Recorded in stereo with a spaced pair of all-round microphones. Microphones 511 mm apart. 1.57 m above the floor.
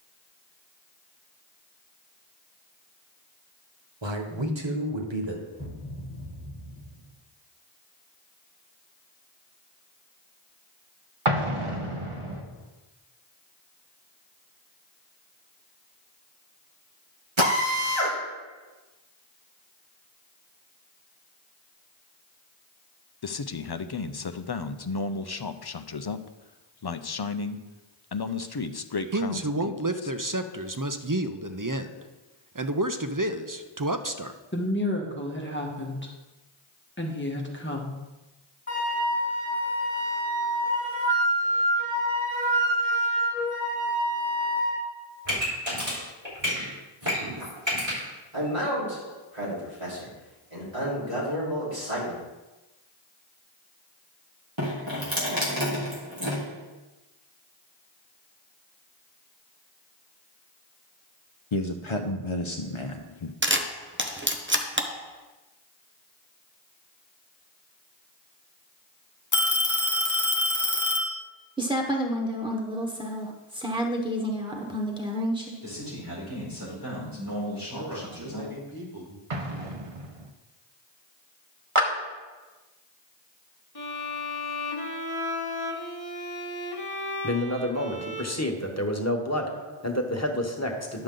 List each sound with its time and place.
4.0 s a man speaking: 50° right (ahead or behind), 1.6 m
5.6 s a thud: 50° right (ahead or behind), 2 m
11.2 s an explosion: 65° right (ahead or behind), 1.1 m
17.4 s a drill: 55° right (ahead or behind), 2 m
23.2 s a man speaking: 45° left (ahead or behind), 0.5 m
29.1 s a man speaking: 40° right (ahead or behind), 0.5 m
34.5 s a woman speaking: 20° left (ahead or behind), 1.4 m
38.7 s a flute: 15° left (ahead or behind), 4 m
45.2 s a pop: 80° right, 4 m
48.3 s a man speaking: 70° right (ahead or behind), 4.5 m
54.6 s dripping: 55° right (ahead or behind), 3 m
61.5 s a man speaking: 60° left (ahead or behind), 0.6 m
63.4 s a camera shutter: 20° right (ahead or behind), 0.8 m
69.3 s a phone ringing: 35° left (ahead or behind), 0.7 m
71.6 s a woman speaking: 10° right (ahead or behind), 1.0 m
75.6 s a man speaking: 45° right (ahead or behind), 5 m
77.7 s a man speaking: 40° right (ahead or behind), 2 m
79.3 s an explosion: 80° right, 0.8 m
81.8 s a clap: 65° right (ahead or behind), 1.8 m
83.8 s a violin: 40° left (ahead or behind), 1.2 m
87.2 s a man speaking: 30° left (ahead or behind), 1.2 m